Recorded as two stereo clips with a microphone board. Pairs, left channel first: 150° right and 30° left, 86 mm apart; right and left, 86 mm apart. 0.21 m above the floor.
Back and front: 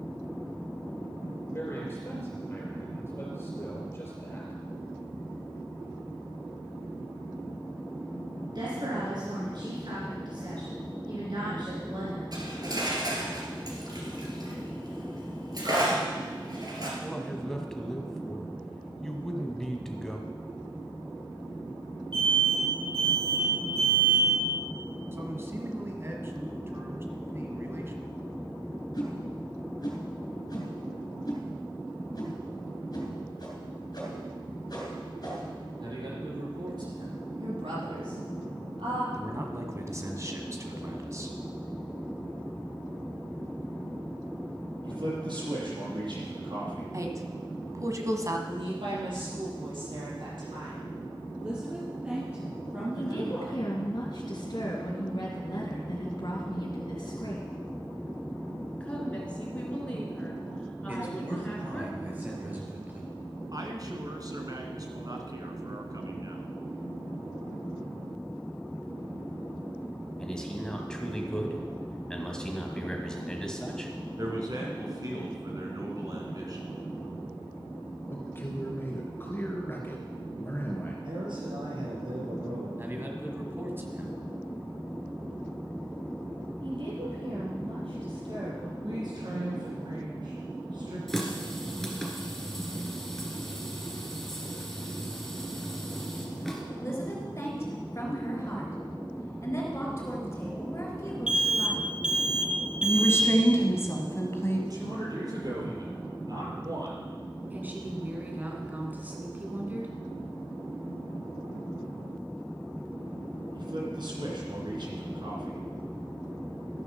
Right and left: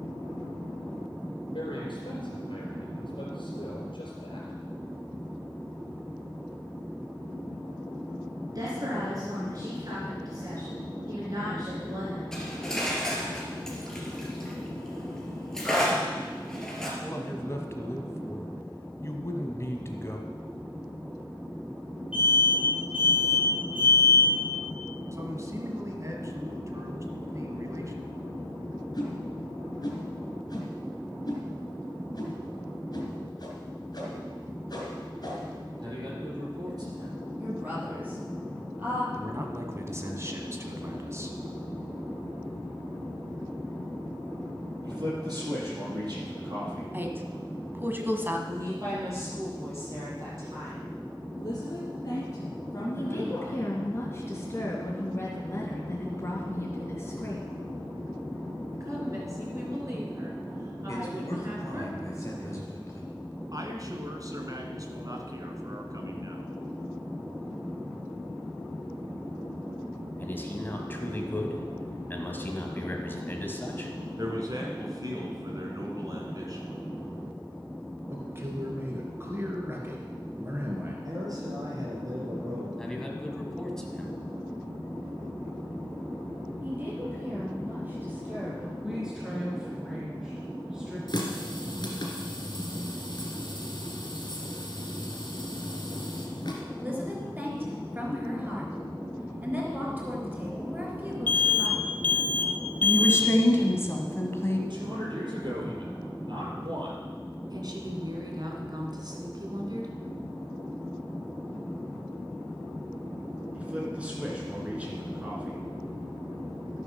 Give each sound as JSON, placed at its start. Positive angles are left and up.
{"t": 1.5, "sound": "a man speaking", "azimuth_deg": -90, "distance_m": 4.0}
{"t": 8.5, "sound": "a woman speaking", "azimuth_deg": 55, "distance_m": 3.5}
{"t": 12.3, "sound": "cutlery clinking", "azimuth_deg": -5, "distance_m": 2.5}
{"t": 17.0, "sound": "a man speaking", "azimuth_deg": -70, "distance_m": 1.3}
{"t": 22.1, "sound": "an alarm", "azimuth_deg": 10, "distance_m": 5.5}
{"t": 25.1, "sound": "a man speaking", "azimuth_deg": 70, "distance_m": 1.4}
{"t": 28.9, "sound": "a whoosh", "azimuth_deg": -120, "distance_m": 3.0}
{"t": 35.8, "sound": "a man speaking", "azimuth_deg": 50, "distance_m": 6.0}
{"t": 37.4, "sound": "a woman speaking", "azimuth_deg": 25, "distance_m": 5.5}
{"t": 39.1, "sound": "a man speaking", "azimuth_deg": 55, "distance_m": 1.4}
{"t": 44.8, "sound": "a man speaking", "azimuth_deg": 50, "distance_m": 5.5}
{"t": 46.9, "sound": "a woman speaking", "azimuth_deg": 40, "distance_m": 1.3}
{"t": 48.5, "sound": "a woman speaking", "azimuth_deg": 40, "distance_m": 5.5}
{"t": 51.4, "sound": "a woman speaking", "azimuth_deg": -40, "distance_m": 2.5}
{"t": 52.9, "sound": "a woman speaking", "azimuth_deg": -140, "distance_m": 2.0}
{"t": 58.8, "sound": "a woman speaking", "azimuth_deg": 135, "distance_m": 3.0}
{"t": 60.9, "sound": "a man speaking", "azimuth_deg": -35, "distance_m": 4.0}
{"t": 63.5, "sound": "a man speaking", "azimuth_deg": 60, "distance_m": 1.8}
{"t": 70.2, "sound": "a man speaking", "azimuth_deg": -80, "distance_m": 1.5}
{"t": 74.2, "sound": "a man speaking", "azimuth_deg": 60, "distance_m": 3.0}
{"t": 78.1, "sound": "a man speaking", "azimuth_deg": 150, "distance_m": 2.5}
{"t": 81.0, "sound": "a man speaking", "azimuth_deg": 45, "distance_m": 4.0}
{"t": 82.8, "sound": "a man speaking", "azimuth_deg": -10, "distance_m": 1.6}
{"t": 86.6, "sound": "a woman speaking", "azimuth_deg": 20, "distance_m": 5.0}
{"t": 88.8, "sound": "a woman speaking", "azimuth_deg": 10, "distance_m": 3.5}
{"t": 91.1, "sound": "a running tap", "azimuth_deg": -65, "distance_m": 2.0}
{"t": 96.8, "sound": "a woman speaking", "azimuth_deg": 155, "distance_m": 3.5}
{"t": 101.3, "sound": "an alarm", "azimuth_deg": -40, "distance_m": 0.8}
{"t": 102.8, "sound": "a woman speaking", "azimuth_deg": -120, "distance_m": 1.5}
{"t": 104.7, "sound": "a man speaking", "azimuth_deg": 65, "distance_m": 4.5}
{"t": 107.5, "sound": "a woman speaking", "azimuth_deg": 95, "distance_m": 2.0}
{"t": 113.5, "sound": "a man speaking", "azimuth_deg": 15, "distance_m": 3.5}